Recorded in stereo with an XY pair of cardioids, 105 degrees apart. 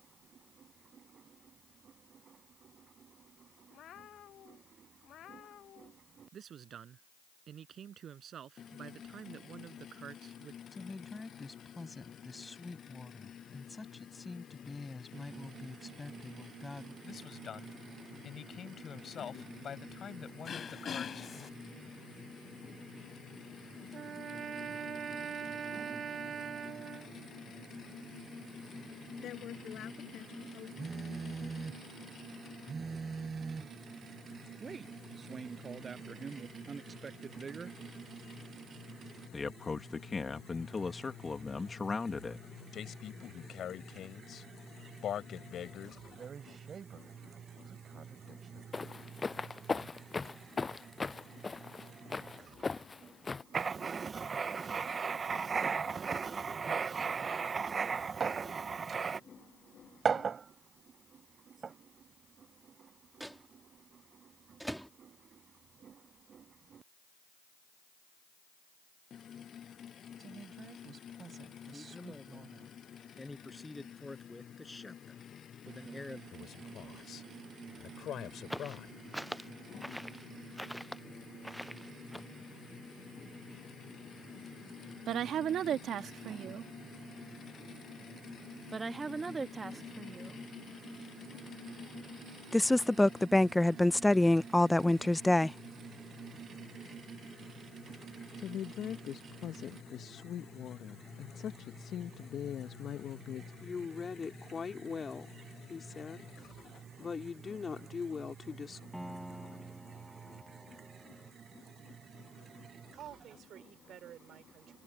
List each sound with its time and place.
3.7 s a cat meowing: 60° left
6.3 s a man speaking: 55° right
10.7 s a woman speaking: 15° left
17.0 s a man speaking: 45° left
20.4 s throat clearing: 45° left
23.9 s a trumpet: 50° right
29.2 s a woman speaking: 65° left
30.8 s a phone buzzing: 35° right
34.6 s a man speaking: 40° right
39.3 s a man speaking: 25° left
42.7 s a man speaking: 60° left
46.1 s a man speaking: 45° right
48.7 s footsteps: 20° left
53.5 s writing: 40° right
58.2 s a clink: 40° right
63.2 s a microwave: 5° right
70.2 s a woman speaking: 45° right
71.7 s a man speaking: 15° left
76.3 s a man speaking: 60° left
78.5 s footsteps: 5° right
85.1 s a woman speaking: 65° right
88.7 s a woman speaking: 30° right
92.5 s a woman speaking: 5° left
98.4 s a woman speaking: 60° left
103.6 s a woman speaking: 30° left
108.9 s a piano: 5° right
113.0 s a woman speaking: 70° right